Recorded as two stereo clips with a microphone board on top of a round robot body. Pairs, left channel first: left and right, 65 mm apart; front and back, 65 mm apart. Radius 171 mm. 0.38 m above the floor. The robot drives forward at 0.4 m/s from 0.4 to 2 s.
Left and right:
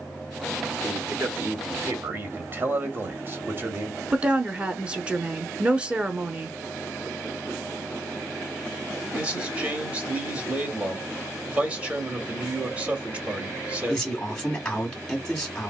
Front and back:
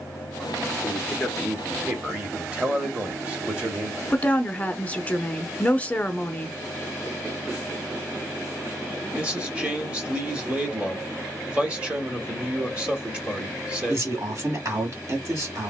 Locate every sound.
0.8 s a man speaking: 75° right, 1.1 m; by 4.0 s 120° right, 1.2 m
4.1 s a woman speaking: 40° right, 0.9 m
9.1 s a man speaking: 130° right, 1.2 m
13.9 s a man speaking: 165° left, 1.7 m